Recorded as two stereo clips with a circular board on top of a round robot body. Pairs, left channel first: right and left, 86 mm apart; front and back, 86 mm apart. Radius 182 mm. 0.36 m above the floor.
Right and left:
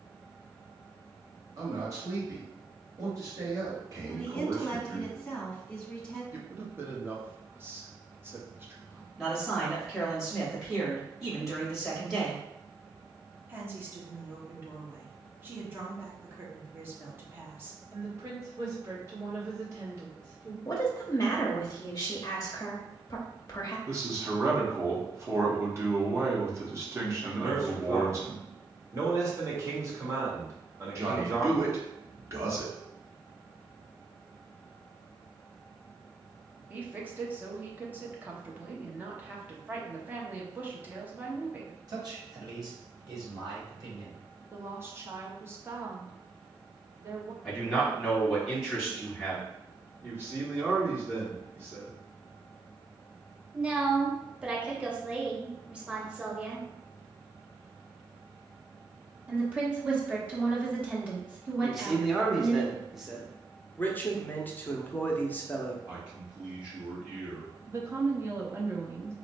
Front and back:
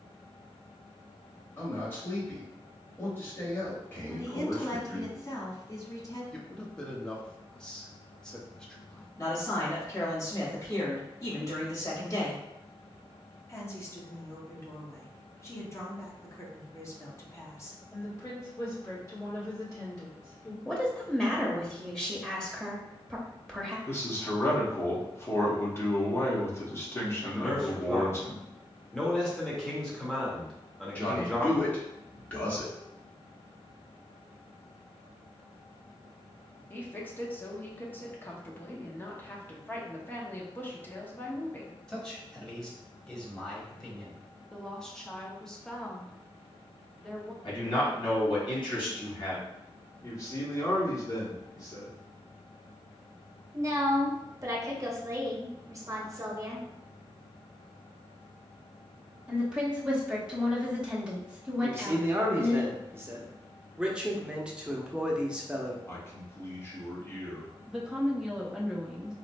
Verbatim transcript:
I'm not sleepy. Want to stay out. Can The callers intellect in retreat? itself is retentive. It would have been enough, said Mister Brown. Not a sign of Carolyn Smith appeared, even during the second day. Pansy stood in the open doorway. She had drawn back the curtain for Isabel to pass. And the prince whispered to one of his attendants. What is the matter with you? She asked her. Per perhaps. This is heretical, for it would do away with the distinction the of the wards. And no less than a king's command. And a Johnny king do it, does it. He fixed it so he could sit comfortably and not have to frighten the family of Bushytails by moving. Such, at least, is my opinion. The lost child was found. There was... I do not know what interest you have. You've seen the armies then, he said. No, but I could go sleighing, responded Sylvia. And the prince whispered to one of his attendants, who went You've out. You've seen the armies then, then, he said. Richard meant to employ these fellows. I can please your ear. The common yellow underlings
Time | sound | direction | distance
1.6 | a man speaking | 55° left | 1.8 m
4.1 | a woman speaking | 15° right | 1.5 m
6.3 | a man speaking | 70° left | 1.0 m
9.2 | a man speaking | 5° left | 1.7 m
13.5 | a woman speaking | 35° left | 1.2 m
17.9 | a woman speaking | 40° left | 1.8 m
20.6 | a woman speaking | 85° right | 0.9 m
23.9 | a man speaking | 45° left | 1.3 m
27.3 | a man speaking | 75° left | 1.5 m
30.9 | a man speaking | 60° left | 1.5 m
36.7 | a woman speaking | 40° left | 1.0 m
41.9 | a man speaking | 80° left | 1.5 m
44.5 | a woman speaking | 75° left | 0.9 m
47.4 | a man speaking | 10° left | 2.0 m
50.0 | a man speaking | 35° left | 1.9 m
53.5 | a woman speaking | 160° left | 1.1 m
59.3 | a woman speaking | 120° left | 1.3 m
61.6 | a man speaking | 175° left | 1.0 m
63.8 | a man speaking | 120° right | 0.9 m
65.8 | a man speaking | 30° left | 1.6 m
67.7 | a woman speaking | 100° left | 0.9 m